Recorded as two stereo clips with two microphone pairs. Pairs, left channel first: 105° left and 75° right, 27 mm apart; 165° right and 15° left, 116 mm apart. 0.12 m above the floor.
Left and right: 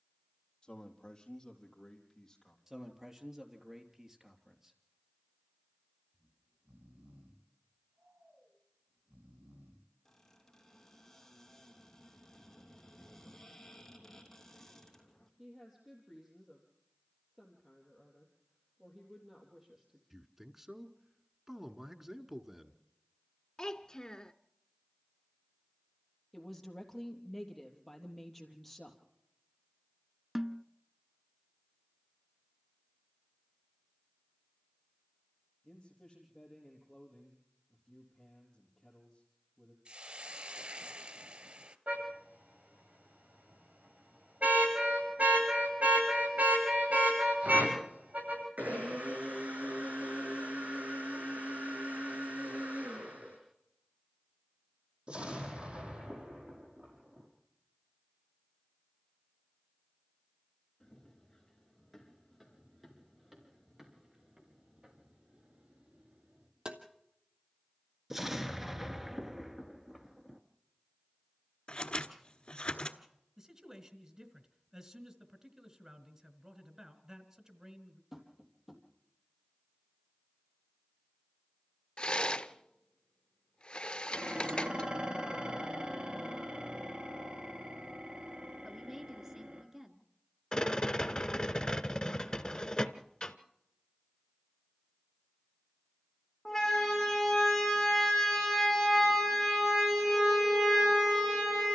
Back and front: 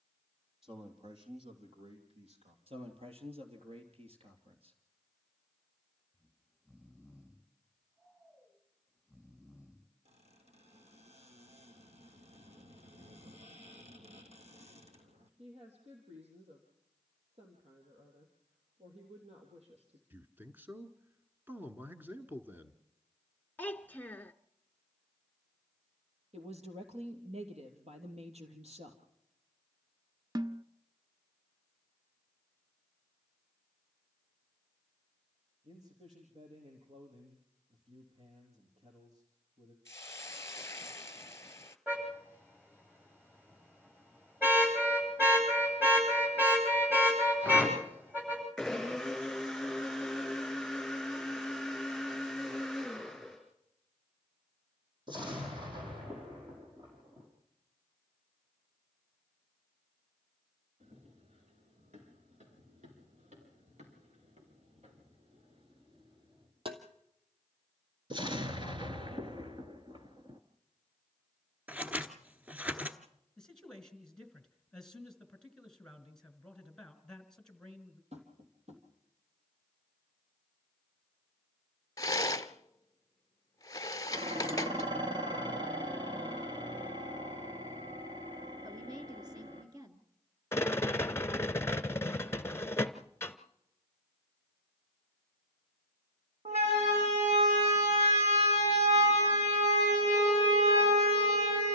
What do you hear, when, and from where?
0.6 s a man speaking: 50° left, 4 m; by 2.6 s 35° left, 4.5 m
2.7 s a man speaking: straight ahead, 3 m
6.1 s snoring: 65° right, 5.5 m
10.1 s a squeak: 30° left, 3 m
15.4 s a woman speaking: straight ahead, 3.5 m
20.1 s a man speaking: 20° right, 1.2 m
23.6 s a child speaking: 135° left, 0.7 m
26.3 s a woman speaking: 25° left, 3 m
30.4 s a snare drum: 5° left, 0.5 m
35.6 s a man speaking: 30° left, 4 m
39.9 s a hiss: 100° right, 0.9 m
41.9 s a car horn: 60° right, 9.5 m
48.6 s a blender: 75° right, 5.5 m
55.1 s an explosion: 30° right, 5 m
60.8 s running footsteps: 30° left, 7 m; by 66.5 s 35° right, 5.5 m
66.7 s tapping: 20° right, 1.8 m
68.1 s an explosion: 5° left, 1.3 m
71.7 s scissors: 85° left, 1.1 m
73.4 s a man speaking: 85° right, 1.6 m
78.1 s tapping: 10° left, 3.5 m
82.0 s a rattle: 140° left, 0.5 m
84.1 s dishes clattering: 25° right, 1.9 m
88.6 s a woman speaking: 5° right, 1.8 m
90.5 s a rattle: 140° left, 0.8 m
96.5 s a siren: 35° left, 7 m; by 101.8 s straight ahead, 7 m